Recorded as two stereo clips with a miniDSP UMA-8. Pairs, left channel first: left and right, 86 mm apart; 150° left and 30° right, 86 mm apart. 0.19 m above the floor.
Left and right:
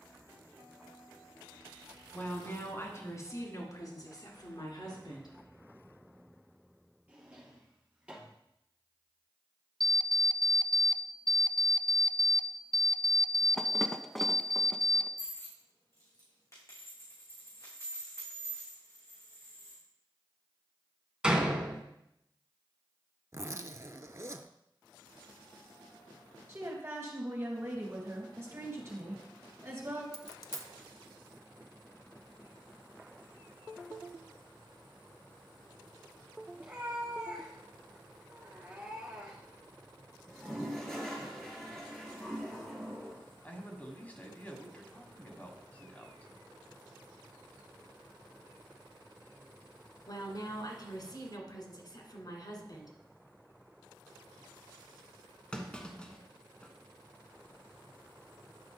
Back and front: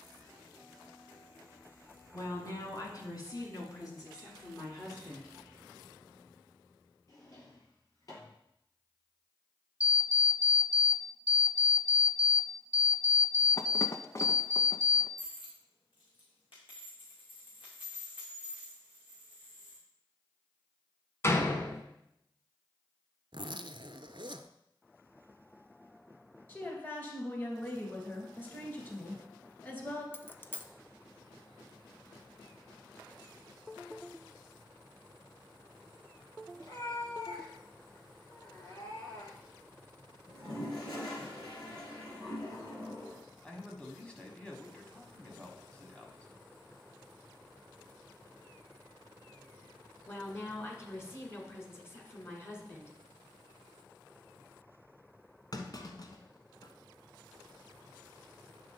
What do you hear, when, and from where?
2.1 s a woman speaking: 150° left, 1.9 m; by 5.3 s 110° left, 3 m
7.1 s a drawer: 165° right, 3 m
9.8 s an alarm clock: 175° left, 0.6 m
15.2 s a dropped coin: 145° left, 4 m
21.2 s a door slam: 165° right, 1.0 m
23.3 s a zipper: 35° right, 0.5 m
26.5 s a woman speaking: 145° right, 2.5 m
30.1 s a dropped coin: 95° left, 0.6 m
36.6 s a cat meowing: 160° right, 3 m
40.3 s a toilet flushing: 175° left, 3 m
43.4 s a man speaking: 105° left, 1.3 m
50.1 s a woman speaking: 100° left, 2 m
55.5 s a clunk: 165° left, 1.1 m